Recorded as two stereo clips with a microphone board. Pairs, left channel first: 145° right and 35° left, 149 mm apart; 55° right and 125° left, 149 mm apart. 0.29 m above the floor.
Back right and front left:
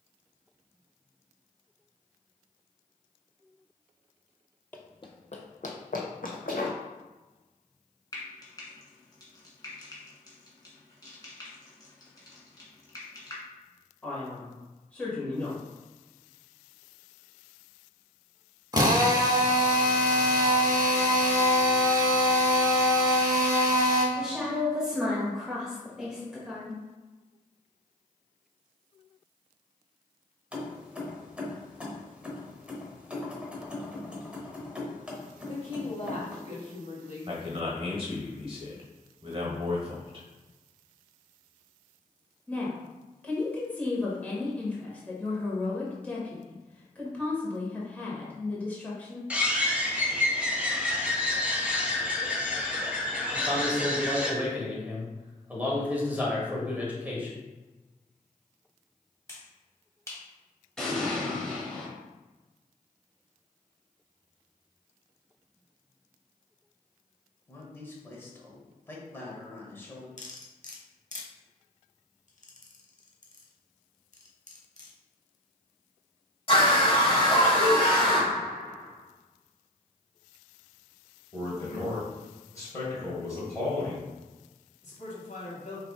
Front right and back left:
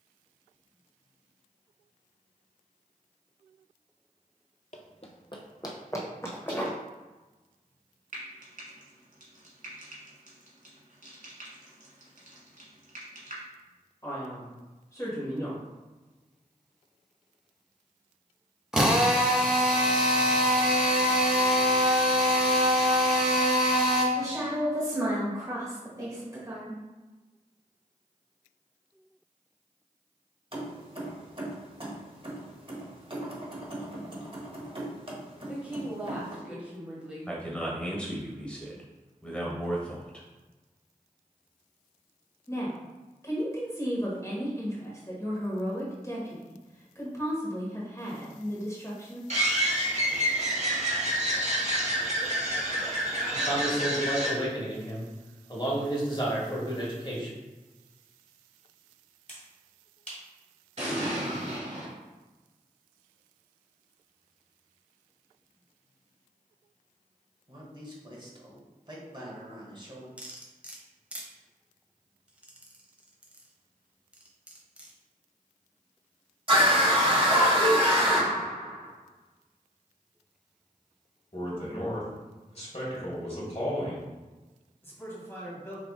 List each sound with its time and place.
4.7 s running footsteps: 70° right, 0.5 m; by 6.8 s 135° right, 1.7 m
8.1 s frying: 150° left, 1.4 m
14.0 s a man speaking: 75° right, 1.3 m
18.7 s a drill: 45° left, 0.9 m
24.1 s a woman speaking: 115° left, 1.0 m
30.5 s keys jangling: 110° left, 1.0 m
35.4 s a woman speaking: 155° right, 1.7 m
37.3 s a man speaking: 25° left, 1.2 m
42.5 s a woman speaking: 80° right, 1.2 m
49.3 s a bird: 110° left, 0.9 m
53.3 s a man speaking: 35° right, 1.3 m
59.3 s a finger snap: 80° right, 1.5 m
60.8 s an explosion: 130° left, 1.2 m
67.5 s a man speaking: 150° left, 1.2 m
70.2 s cutlery clinking: 155° right, 0.9 m
76.5 s a scream: 170° left, 1.8 m
81.3 s a man speaking: 85° right, 1.6 m
84.8 s a man speaking: 130° right, 1.7 m